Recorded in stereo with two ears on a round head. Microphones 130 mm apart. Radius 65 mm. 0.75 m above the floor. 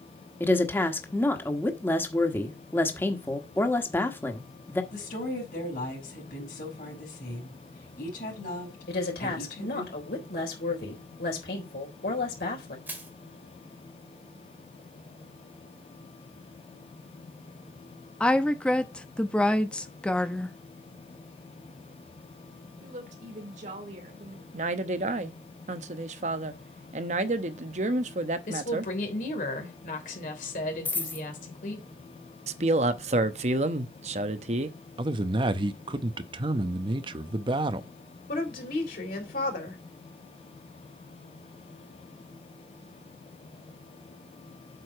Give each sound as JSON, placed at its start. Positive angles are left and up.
{"t": 0.4, "sound": "a woman speaking", "side_deg": 15, "distance_m": 1.3}
{"t": 4.9, "sound": "a woman speaking", "side_deg": 55, "distance_m": 4.5}
{"t": 8.9, "sound": "a woman speaking", "side_deg": 75, "distance_m": 3.5}
{"t": 12.9, "sound": "crushing", "side_deg": -15, "distance_m": 1.5}
{"t": 18.2, "sound": "a woman speaking", "side_deg": 5, "distance_m": 0.8}
{"t": 22.8, "sound": "a woman speaking", "side_deg": -50, "distance_m": 2.5}
{"t": 24.5, "sound": "a woman speaking", "side_deg": -50, "distance_m": 0.9}
{"t": 28.5, "sound": "a woman speaking", "side_deg": 55, "distance_m": 3.0}
{"t": 30.9, "sound": "a dropped coin", "side_deg": 10, "distance_m": 0.8}
{"t": 32.5, "sound": "a man speaking", "side_deg": -45, "distance_m": 0.8}
{"t": 35.0, "sound": "a man speaking", "side_deg": -35, "distance_m": 0.6}
{"t": 38.3, "sound": "a woman speaking", "side_deg": 70, "distance_m": 4.0}